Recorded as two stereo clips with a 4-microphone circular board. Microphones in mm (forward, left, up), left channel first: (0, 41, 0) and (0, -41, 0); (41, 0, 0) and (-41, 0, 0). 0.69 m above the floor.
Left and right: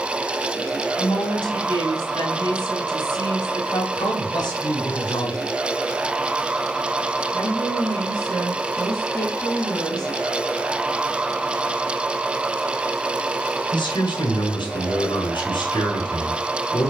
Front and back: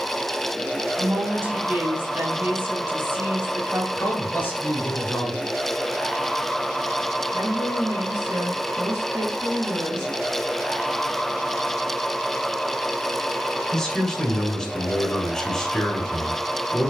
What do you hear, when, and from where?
1.0 s a woman speaking: 115° left, 4 m
4.0 s a man speaking: 65° left, 6 m
7.3 s a woman speaking: 130° left, 4 m
13.7 s a man speaking: 80° left, 3 m